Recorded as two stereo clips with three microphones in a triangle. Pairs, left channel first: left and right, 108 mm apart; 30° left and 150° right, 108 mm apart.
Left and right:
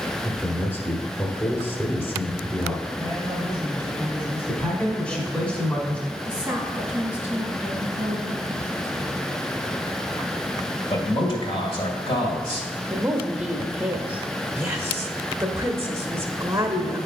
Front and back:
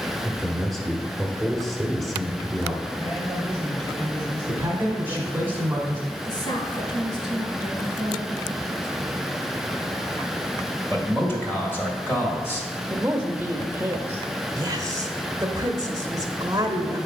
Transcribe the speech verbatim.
Okay, that's good. Okay, say something. The packet which you place the buttons. But motor cars are cars. The movie being chaos. Yes, the princess was gliding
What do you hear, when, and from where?
0.2 s a man speaking: 115° left, 1.2 m
3.0 s a man speaking: 25° left, 3.5 m
4.5 s a man speaking: 160° left, 1.4 m
6.1 s a woman speaking: 15° right, 1.9 m
10.9 s a man speaking: 95° left, 1.8 m
12.9 s a woman speaking: 135° right, 0.8 m
14.6 s a woman speaking: 135° right, 0.9 m